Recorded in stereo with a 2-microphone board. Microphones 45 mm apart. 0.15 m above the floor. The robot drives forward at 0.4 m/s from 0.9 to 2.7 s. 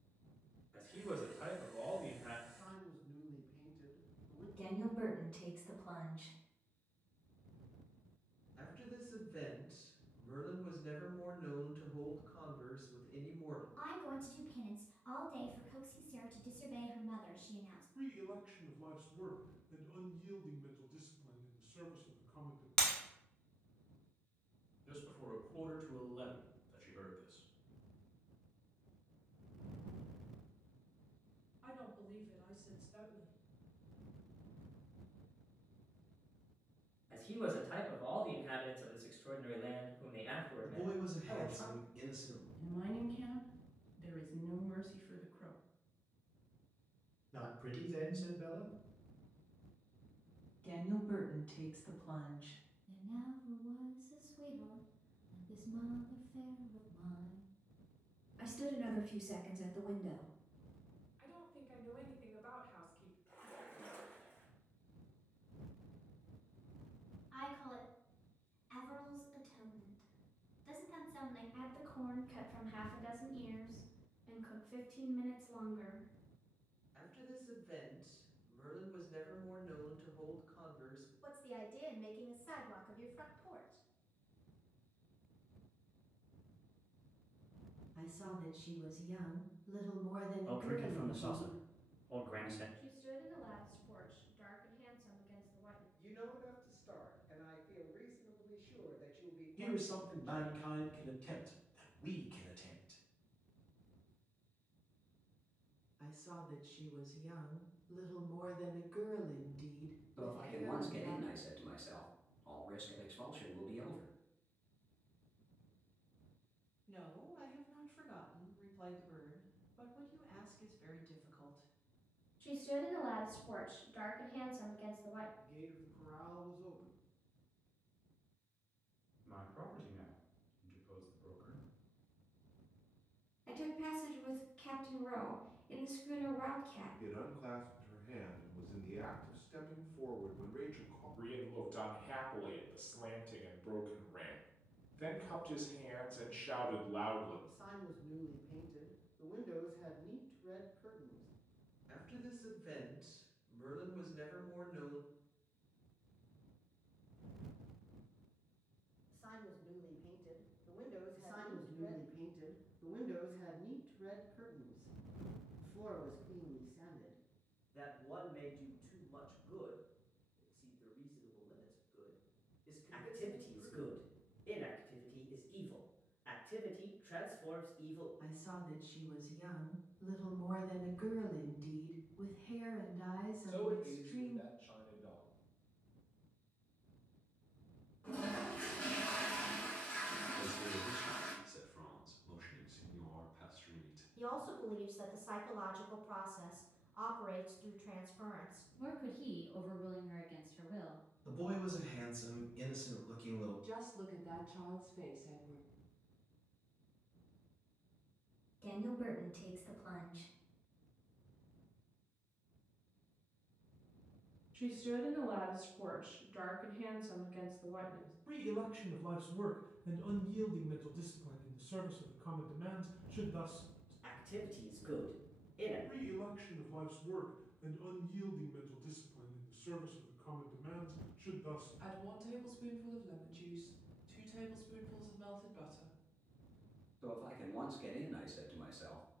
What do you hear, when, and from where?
0.7 s a man speaking: 20° left (ahead or behind), 1.1 m
2.5 s a man speaking: 5° left (ahead or behind), 1.9 m
4.6 s a woman speaking: 25° left (ahead or behind), 1.4 m
8.6 s a woman speaking: 30° left (ahead or behind), 1.2 m
13.8 s a woman speaking: 30° left (ahead or behind), 1.2 m
17.9 s a man speaking: 20° right (ahead or behind), 1.3 m
22.8 s breaking glass: 15° left (ahead or behind), 0.6 m
24.9 s a man speaking: 10° left (ahead or behind), 1.5 m
31.6 s a woman speaking: 15° right (ahead or behind), 1.5 m
37.1 s a man speaking: 30° left (ahead or behind), 1.5 m
40.6 s a man speaking: 15° right (ahead or behind), 1.5 m
42.6 s a woman speaking: 25° left (ahead or behind), 1.7 m
47.3 s a man speaking: 20° left (ahead or behind), 1.0 m
50.6 s a woman speaking: 30° left (ahead or behind), 1.6 m
52.9 s a woman speaking: 25° right (ahead or behind), 1.4 m
58.4 s a woman speaking: 15° right (ahead or behind), 1.7 m
61.2 s a woman speaking: 25° left (ahead or behind), 1.5 m
63.3 s a splash: 55° left (ahead or behind), 1.1 m
67.3 s a woman speaking: 15° left (ahead or behind), 1.5 m
71.5 s a woman speaking: centre (ahead or behind), 1.2 m
76.9 s a woman speaking: 20° left (ahead or behind), 1.2 m
81.2 s a woman speaking: 35° left (ahead or behind), 1.3 m
88.0 s a woman speaking: 15° right (ahead or behind), 1.4 m
90.5 s a man speaking: 10° left (ahead or behind), 1.5 m
92.8 s a woman speaking: 25° left (ahead or behind), 1.7 m
96.0 s a woman speaking: 20° left (ahead or behind), 1.4 m
99.6 s a man speaking: 25° left (ahead or behind), 1.3 m
106.0 s a woman speaking: 10° left (ahead or behind), 1.4 m
110.2 s a man speaking: 20° left (ahead or behind), 1.7 m
116.9 s a woman speaking: 35° left (ahead or behind), 1.5 m
122.4 s a woman speaking: 40° left (ahead or behind), 1.8 m
125.4 s a man speaking: 25° right (ahead or behind), 1.4 m
129.2 s a man speaking: 5° right (ahead or behind), 1.6 m
133.5 s a woman speaking: 25° left (ahead or behind), 1.5 m
137.0 s a man speaking: 35° left (ahead or behind), 2.0 m
141.2 s a man speaking: 35° left (ahead or behind), 1.7 m
147.4 s a man speaking: 5° left (ahead or behind), 1.3 m
151.9 s a woman speaking: 10° right (ahead or behind), 1.6 m
159.1 s a man speaking: 40° left (ahead or behind), 1.8 m
161.2 s a man speaking: 30° right (ahead or behind), 1.4 m
167.7 s a man speaking: 20° left (ahead or behind), 1.2 m
172.9 s a man speaking: 50° left (ahead or behind), 1.6 m
178.2 s a woman speaking: 40° left (ahead or behind), 2.0 m
183.5 s a man speaking: 30° left (ahead or behind), 1.6 m
188.0 s a toilet flushing: 40° left (ahead or behind), 0.7 m
190.3 s a man speaking: centre (ahead or behind), 1.3 m
194.2 s a woman speaking: 30° right (ahead or behind), 1.2 m
198.8 s a woman speaking: 35° left (ahead or behind), 1.9 m
201.2 s a man speaking: 25° left (ahead or behind), 1.1 m
203.6 s a woman speaking: 20° right (ahead or behind), 1.0 m
208.6 s a woman speaking: 50° left (ahead or behind), 2.0 m
214.5 s a woman speaking: 30° right (ahead or behind), 1.2 m
218.3 s a man speaking: 30° right (ahead or behind), 1.2 m
224.0 s a man speaking: 20° right (ahead or behind), 1.3 m
225.9 s a man speaking: 45° left (ahead or behind), 1.6 m
231.8 s a woman speaking: centre (ahead or behind), 1.9 m
237.0 s a man speaking: 5° right (ahead or behind), 1.6 m